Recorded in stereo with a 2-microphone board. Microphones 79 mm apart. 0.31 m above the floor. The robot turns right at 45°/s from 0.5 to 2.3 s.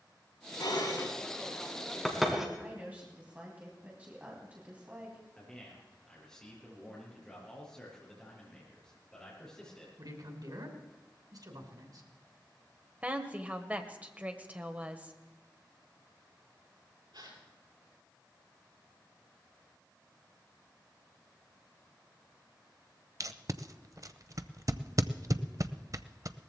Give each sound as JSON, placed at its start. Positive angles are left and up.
{"t": 0.6, "sound": "dishes clattering", "side_deg": 65, "distance_m": 1.9}
{"t": 2.6, "sound": "a woman speaking", "side_deg": -20, "distance_m": 2.5}
{"t": 5.4, "sound": "a man speaking", "side_deg": 10, "distance_m": 5.5}
{"t": 10.0, "sound": "a man speaking", "side_deg": -60, "distance_m": 3.0}
{"t": 13.0, "sound": "a woman speaking", "side_deg": -20, "distance_m": 1.2}
{"t": 17.1, "sound": "a gasp", "side_deg": -80, "distance_m": 7.0}
{"t": 23.2, "sound": "tape being pulled", "side_deg": -50, "distance_m": 0.6}